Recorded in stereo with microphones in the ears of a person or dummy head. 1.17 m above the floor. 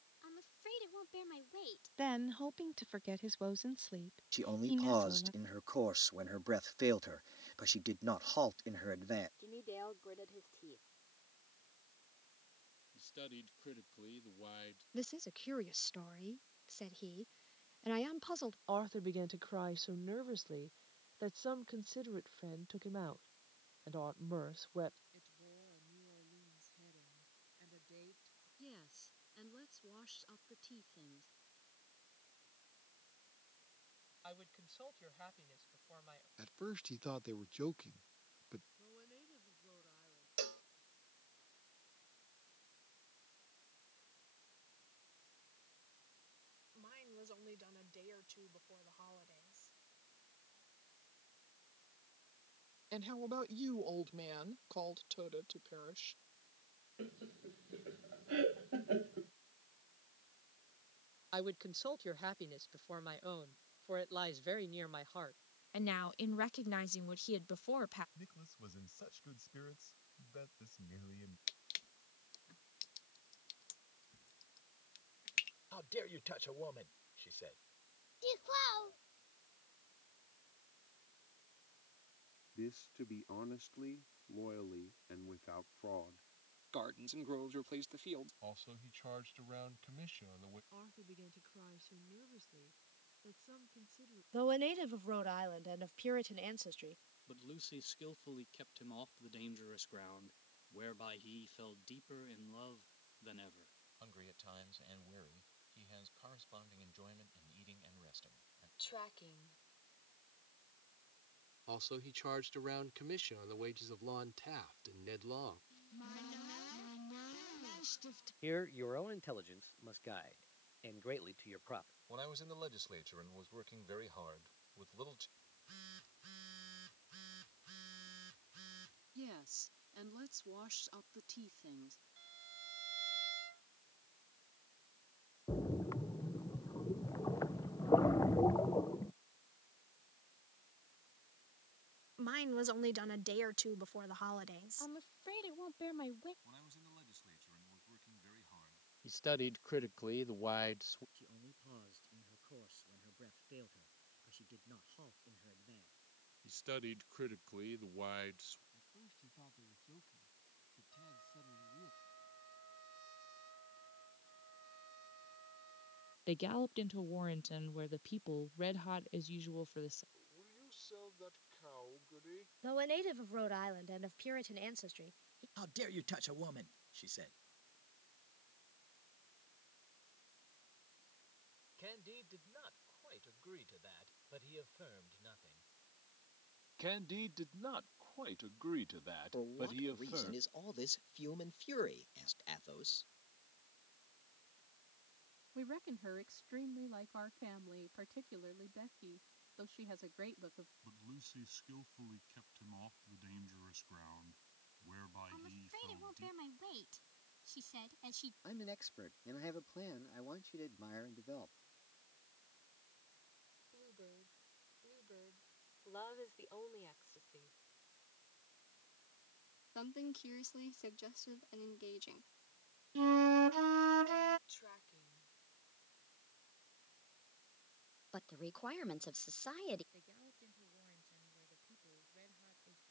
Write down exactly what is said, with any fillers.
I'm afraid it won't bear my weight. Then, hoping to forget his woes in sleep, she only paused in her course when her breath failed her, but she did not halt in her advance. Jimmie Dale gritted his teeth. He studied critically the wide... This is a curious story, said he, and I am puzzled. Arthur began to cry so nervously that some considerate friend took him out, and Aunt Mirth wept. It bore a New Orleans heading and a date. Yes, and let's wash up the tea things. I would consult your happiness before my... At first he thought they were joking, but... Well, we're natives of Rhode Island. Mine was only done a day or two before the holidays. And how about you, old man? Called Tota to Parrish. I would consult your happiness before my own, for it lies very near my heart. And now, in recognizing what he had before pa- Nicholas was in such good spirits that this merely... Im- How dare you touch a woman, she said. Declare. This to be honestly, loyally, and without fraud. Gardens and groves replaced the fields. Also, he charged a round commission on the way. Arthur began to cry so nervously that some considered... Though a native of Rhode Island and of Puritan ancestry. But Lucy skillfully kept him off the dangerous ground, whereby he fell deeper in love than ever. Hungry at times and weary, he has corresponding enjoyment in eating and resting. And tracking. Also, he charged a round commission on the wages of Lon Taft and Ned Long. Here, your own intelligence must guide, and greatly to your profit. When I was in the legislature and was working very hard, with little... T- yes, and let's wash up the tea things. Mine was only done a day or two before the holidays. I'm afraid it won't bear my weight. When I was in the legislature and was working very hard. He studied critically the wide... Sw- she only paused in her course when her breath failed her, but she did not halt in her advance. He studied critically the wide... Sw- At first he thought they were joking, but Tad suddenly realized. They galloped into Warrenton, where the people, red-hot as usual for the... Will you sell that cow, Goody? Though a native of Rhode Island and of Puritan ancestry... He... How dare you touch a woman, she said. Candide did not quite agree to that, but he affirmed nothing. Candide did not quite agree to that, For but he affirmed... For what reason is all this fume and fury? Asked Athos. We reckon her extremely like our family, particularly Becky, though she has a great look of... But Lucy skillfully kept him off the dangerous ground, whereby I'm he... I'm afraid it won't deep... bear my weight, she said, as she... I'm an expert, and I have a plan I want you to admire and develop. Bluebird, Bluebird, love is the only ecstasy. Something curiously suggestive and engaging. Tracking. But the requirements of society... They galloped into Warrenton, where the people, red-hot as...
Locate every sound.
0.2 s a woman speaking: 80° left
2.0 s a woman speaking: 5° right (ahead or behind)
4.3 s a man speaking: 20° right (ahead or behind)
9.4 s a woman speaking: 15° left (ahead or behind)
12.9 s a man speaking: 35° left (ahead or behind)
14.9 s a woman speaking: 5° left (ahead or behind)
18.7 s a woman speaking: 25° right (ahead or behind)
25.1 s a woman speaking: 75° right (ahead or behind)
28.6 s a woman speaking: centre (ahead or behind)
34.2 s a woman speaking: 5° right (ahead or behind)
36.4 s a man speaking: 5° right (ahead or behind)
38.8 s a woman speaking: centre (ahead or behind)
40.4 s a cowbell: 85° right
46.7 s a woman speaking: 50° right (ahead or behind)
52.9 s a woman speaking: 30° right (ahead or behind)
57.0 s laughter: 65° right (ahead or behind)
61.3 s a woman speaking: 20° right (ahead or behind)
65.7 s a woman speaking: 80° left
68.2 s a man speaking: 70° left (ahead or behind)
71.5 s crushing: 50° left (ahead or behind)
75.7 s a man speaking: 10° left (ahead or behind)
78.2 s a child speaking: 60° left (ahead or behind)
82.5 s a man speaking: 55° left (ahead or behind)
86.7 s a man speaking: 35° right (ahead or behind)
88.4 s a man speaking: 40° right (ahead or behind)
90.7 s a woman speaking: 40° right (ahead or behind)
94.3 s a woman speaking: 45° right (ahead or behind)
97.3 s a man speaking: 35° left (ahead or behind)
104.0 s a man speaking: 30° right (ahead or behind)
108.8 s a woman speaking: 25° left (ahead or behind)
111.7 s a man speaking: 65° right (ahead or behind)
115.7 s a cupboard door: 80° left
118.4 s a man speaking: 10° left (ahead or behind)
122.1 s a man speaking: 25° right (ahead or behind)
125.4 s a phone buzzing: 80° right
129.2 s a woman speaking: 85° right
132.2 s a violin: 70° right (ahead or behind)
135.5 s a splash: 20° left (ahead or behind)
142.2 s a woman speaking: 55° right (ahead or behind)
144.8 s a woman speaking: 25° left (ahead or behind)
146.4 s a man speaking: 65° right (ahead or behind)
149.0 s a man speaking: 15° left (ahead or behind)
151.2 s a man speaking: 45° right (ahead or behind)
156.4 s a man speaking: 60° right (ahead or behind)
158.7 s a man speaking: 25° left (ahead or behind)
160.9 s a trumpet: 85° right
166.3 s a woman speaking: 40° left (ahead or behind)
170.1 s a man speaking: centre (ahead or behind)
172.6 s a woman speaking: 45° right (ahead or behind)
175.6 s a man speaking: 60° right (ahead or behind)
181.8 s a man speaking: 15° right (ahead or behind)
186.8 s a man speaking: 25° right (ahead or behind)
189.3 s a man speaking: 35° left (ahead or behind)
195.6 s a woman speaking: 85° right
200.8 s a man speaking: 90° right
205.3 s a woman speaking: 80° right
208.4 s a man speaking: 20° left (ahead or behind)
213.7 s a woman speaking: 65° right (ahead or behind)
215.8 s a woman speaking: 10° left (ahead or behind)
219.8 s a woman speaking: 70° left (ahead or behind)
222.9 s a flute: 70° right (ahead or behind)
224.5 s a woman speaking: 60° left (ahead or behind)
228.1 s a woman speaking: 5° left (ahead or behind)
229.9 s a woman speaking: 50° right (ahead or behind)